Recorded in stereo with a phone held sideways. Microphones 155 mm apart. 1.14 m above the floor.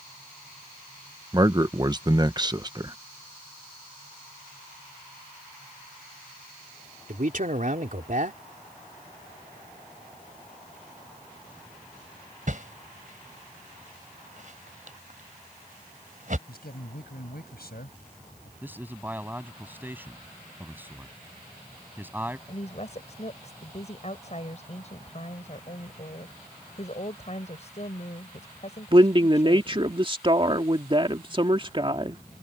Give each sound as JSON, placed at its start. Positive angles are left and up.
{"t": 1.3, "sound": "a man speaking", "side_deg": -25}
{"t": 7.1, "sound": "a man speaking", "side_deg": -60}
{"t": 12.5, "sound": "a whoosh", "side_deg": -55}
{"t": 16.5, "sound": "a man speaking", "side_deg": 85}
{"t": 18.6, "sound": "a man speaking", "side_deg": -10}
{"t": 22.5, "sound": "a woman speaking", "side_deg": 45}
{"t": 28.9, "sound": "a man speaking", "side_deg": -35}